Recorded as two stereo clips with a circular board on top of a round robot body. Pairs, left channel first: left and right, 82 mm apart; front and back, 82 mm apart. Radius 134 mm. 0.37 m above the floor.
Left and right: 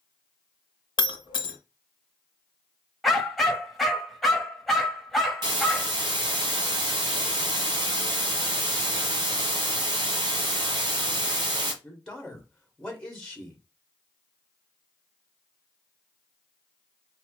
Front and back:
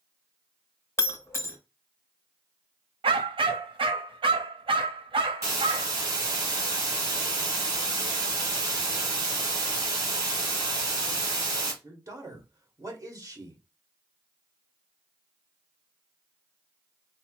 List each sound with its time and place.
1.0 s breaking glass: 60° left, 0.9 m
3.0 s a dog barking: straight behind, 0.9 m
5.4 s a hiss: 130° right, 1.7 m
11.8 s a man speaking: 175° left, 1.7 m